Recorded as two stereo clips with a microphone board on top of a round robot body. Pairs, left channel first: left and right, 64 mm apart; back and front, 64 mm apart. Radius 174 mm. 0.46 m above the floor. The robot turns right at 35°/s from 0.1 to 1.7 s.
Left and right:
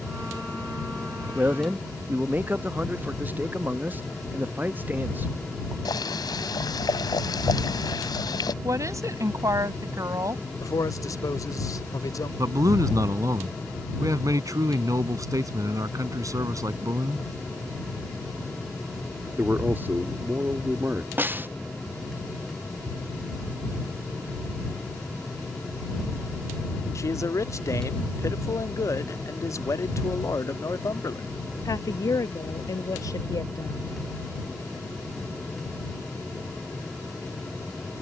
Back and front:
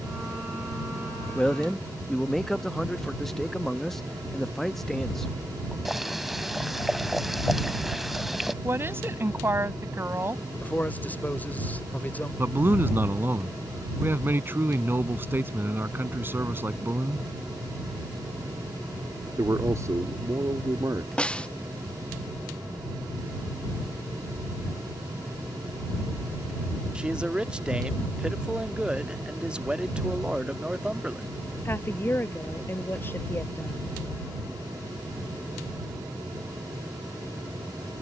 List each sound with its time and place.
1.4 s a man speaking: 110° right; by 5.8 s 100° right
5.8 s boiling: 85° left
8.6 s a woman speaking: 55° right
10.6 s a man speaking: 115° left
12.4 s a man speaking: 55° right
19.4 s a man speaking: 35° right
21.2 s a snare drum: 120° right
26.9 s a man speaking: 70° left
31.6 s a woman speaking: 125° left